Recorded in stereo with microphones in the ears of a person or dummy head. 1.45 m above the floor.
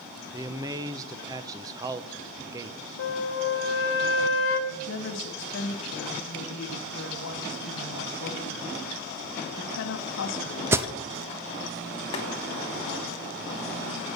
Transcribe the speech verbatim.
The amazed Apaches halted at the gates. Generous expenditure is needed for one's fleet. You cannot possibly.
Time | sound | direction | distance
0.3 | a man speaking | 20° right (ahead or behind) | 0.9 m
3.0 | a flute | 75° left (ahead or behind) | 1.2 m
4.7 | a woman speaking | 80° left | 2 m
10.7 | an alarm | 15° right (ahead or behind) | 0.9 m
12.1 | boiling | 30° left (ahead or behind) | 2.5 m